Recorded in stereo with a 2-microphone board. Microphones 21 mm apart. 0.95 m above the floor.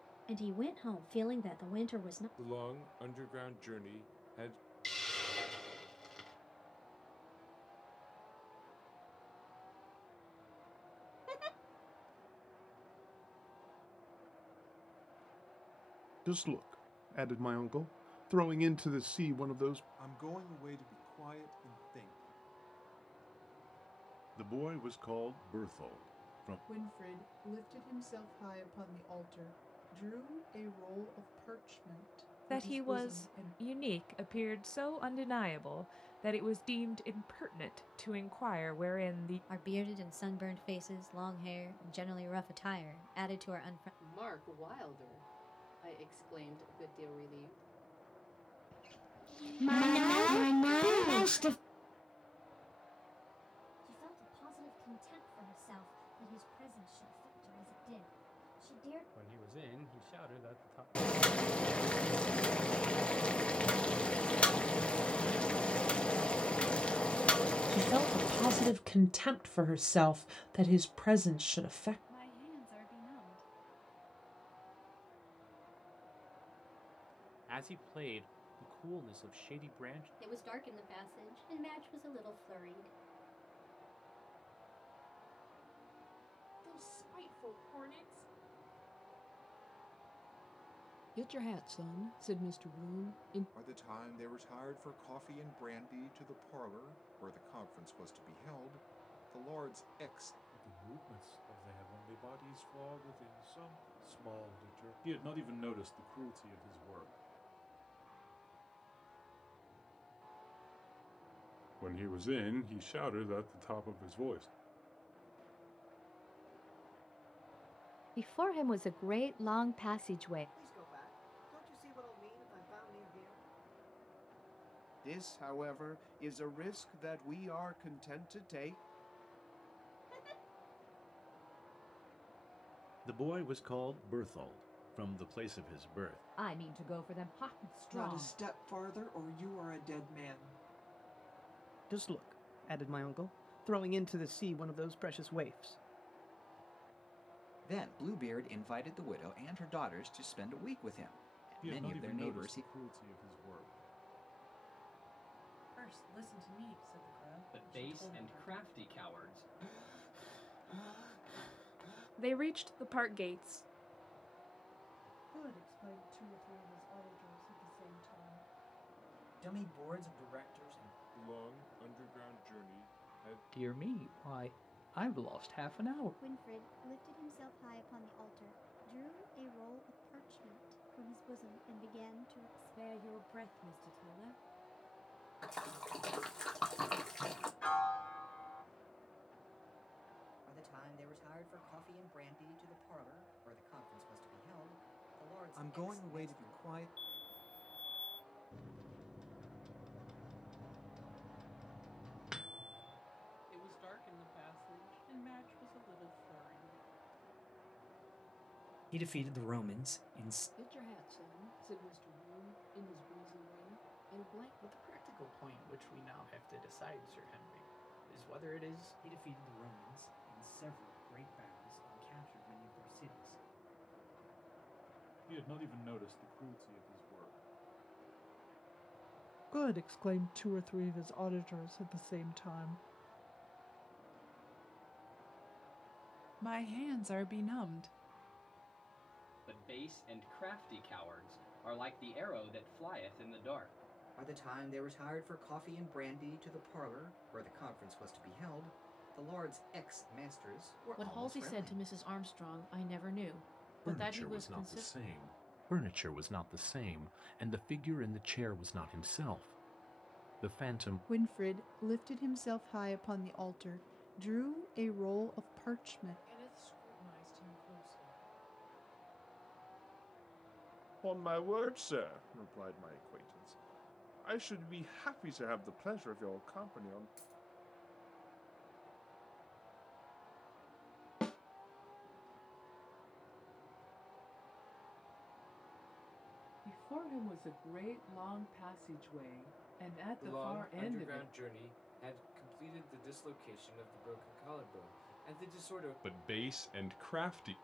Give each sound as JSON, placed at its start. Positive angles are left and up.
{"t": 0.3, "sound": "a woman speaking", "side_deg": 45, "distance_m": 1.4}
{"t": 2.4, "sound": "a man speaking", "side_deg": 5, "distance_m": 0.8}
{"t": 4.8, "sound": "a hiss", "side_deg": 10, "distance_m": 3.0}
{"t": 11.3, "sound": "a giggle", "side_deg": -40, "distance_m": 0.7}
{"t": 16.3, "sound": "a man speaking", "side_deg": -60, "distance_m": 0.5}
{"t": 20.0, "sound": "a man speaking", "side_deg": 30, "distance_m": 1.1}
{"t": 24.4, "sound": "a man speaking", "side_deg": -30, "distance_m": 0.7}
{"t": 26.7, "sound": "a woman speaking", "side_deg": 10, "distance_m": 3.0}
{"t": 32.5, "sound": "a woman speaking", "side_deg": 35, "distance_m": 0.6}
{"t": 39.5, "sound": "a woman speaking", "side_deg": 10, "distance_m": 0.8}
{"t": 44.0, "sound": "a woman speaking", "side_deg": 25, "distance_m": 3.0}
{"t": 48.7, "sound": "a cupboard door", "side_deg": 50, "distance_m": 0.8}
{"t": 53.8, "sound": "a woman speaking", "side_deg": -30, "distance_m": 2.5}
{"t": 59.1, "sound": "a man speaking", "side_deg": -40, "distance_m": 0.7}
{"t": 61.0, "sound": "boiling", "side_deg": 65, "distance_m": 1.2}
{"t": 67.7, "sound": "a woman speaking", "side_deg": -30, "distance_m": 0.8}
{"t": 72.1, "sound": "a woman speaking", "side_deg": 75, "distance_m": 1.7}
{"t": 77.5, "sound": "a man speaking", "side_deg": -55, "distance_m": 0.7}
{"t": 80.2, "sound": "a woman speaking", "side_deg": 5, "distance_m": 2.5}
{"t": 86.6, "sound": "a woman speaking", "side_deg": 20, "distance_m": 3.0}
{"t": 91.2, "sound": "a woman speaking", "side_deg": 30, "distance_m": 0.7}
{"t": 93.5, "sound": "a man speaking", "side_deg": 5, "distance_m": 1.2}
{"t": 100.5, "sound": "a man speaking", "side_deg": -25, "distance_m": 1.6}
{"t": 105.0, "sound": "a man speaking", "side_deg": -25, "distance_m": 1.4}
{"t": 111.8, "sound": "a man speaking", "side_deg": -35, "distance_m": 1.0}
{"t": 118.2, "sound": "a woman speaking", "side_deg": 45, "distance_m": 0.6}
{"t": 120.6, "sound": "a man speaking", "side_deg": -10, "distance_m": 3.5}
{"t": 125.0, "sound": "a man speaking", "side_deg": 20, "distance_m": 1.1}
{"t": 130.1, "sound": "a giggle", "side_deg": 30, "distance_m": 1.4}
{"t": 133.1, "sound": "a man speaking", "side_deg": -25, "distance_m": 0.8}
{"t": 136.4, "sound": "a woman speaking", "side_deg": 40, "distance_m": 0.6}
{"t": 137.9, "sound": "a woman speaking", "side_deg": 50, "distance_m": 2.0}
{"t": 141.9, "sound": "a man speaking", "side_deg": 55, "distance_m": 0.5}
{"t": 147.7, "sound": "a man speaking", "side_deg": 25, "distance_m": 1.2}
{"t": 151.6, "sound": "a man speaking", "side_deg": 25, "distance_m": 0.9}
{"t": 155.8, "sound": "a woman speaking", "side_deg": 0, "distance_m": 4.5}
{"t": 157.5, "sound": "a man speaking", "side_deg": 75, "distance_m": 2.0}
{"t": 159.6, "sound": "breathing", "side_deg": 65, "distance_m": 1.6}
{"t": 162.2, "sound": "a woman speaking", "side_deg": -30, "distance_m": 0.7}
{"t": 165.3, "sound": "a woman speaking", "side_deg": 45, "distance_m": 1.9}
{"t": 169.4, "sound": "a man speaking", "side_deg": -15, "distance_m": 4.0}
{"t": 171.2, "sound": "a man speaking", "side_deg": 45, "distance_m": 1.4}
{"t": 173.5, "sound": "a man speaking", "side_deg": 40, "distance_m": 0.8}
{"t": 176.2, "sound": "a woman speaking", "side_deg": 45, "distance_m": 1.2}
{"t": 182.6, "sound": "a woman speaking", "side_deg": 20, "distance_m": 0.9}
{"t": 185.4, "sound": "a splash", "side_deg": 20, "distance_m": 2.0}
{"t": 187.6, "sound": "a piano", "side_deg": 55, "distance_m": 2.0}
{"t": 190.5, "sound": "a man speaking", "side_deg": -30, "distance_m": 1.9}
{"t": 195.6, "sound": "a man speaking", "side_deg": 0, "distance_m": 1.1}
{"t": 197.0, "sound": "an explosion", "side_deg": 65, "distance_m": 1.4}
{"t": 198.5, "sound": "a microwave", "side_deg": -30, "distance_m": 0.7}
{"t": 203.5, "sound": "a woman speaking", "side_deg": 45, "distance_m": 1.7}
{"t": 208.9, "sound": "a man speaking", "side_deg": 15, "distance_m": 1.0}
{"t": 210.6, "sound": "a woman speaking", "side_deg": 65, "distance_m": 2.0}
{"t": 214.6, "sound": "a man speaking", "side_deg": 0, "distance_m": 3.0}
{"t": 219.0, "sound": "a man speaking", "side_deg": 80, "distance_m": 2.0}
{"t": 225.3, "sound": "a man speaking", "side_deg": 75, "distance_m": 1.7}
{"t": 229.5, "sound": "a woman speaking", "side_deg": 55, "distance_m": 0.6}
{"t": 236.4, "sound": "a woman speaking", "side_deg": -20, "distance_m": 0.8}
{"t": 239.5, "sound": "a man speaking", "side_deg": 50, "distance_m": 2.5}
{"t": 244.2, "sound": "a man speaking", "side_deg": -40, "distance_m": 3.0}
{"t": 251.0, "sound": "a woman speaking", "side_deg": 30, "distance_m": 1.2}
{"t": 253.8, "sound": "a man speaking", "side_deg": -15, "distance_m": 3.0}
{"t": 255.7, "sound": "a man speaking", "side_deg": -65, "distance_m": 0.5}
{"t": 261.1, "sound": "a woman speaking", "side_deg": 20, "distance_m": 0.7}
{"t": 266.3, "sound": "a woman speaking", "side_deg": 5, "distance_m": 4.0}
{"t": 271.0, "sound": "a man speaking", "side_deg": -20, "distance_m": 0.8}
{"t": 277.2, "sound": "a dropped coin", "side_deg": -20, "distance_m": 3.5}
{"t": 281.2, "sound": "a snare drum", "side_deg": 30, "distance_m": 0.6}
{"t": 286.6, "sound": "a woman speaking", "side_deg": 45, "distance_m": 1.5}
{"t": 290.2, "sound": "a man speaking", "side_deg": 0, "distance_m": 3.0}
{"t": 296.0, "sound": "a man speaking", "side_deg": -20, "distance_m": 0.9}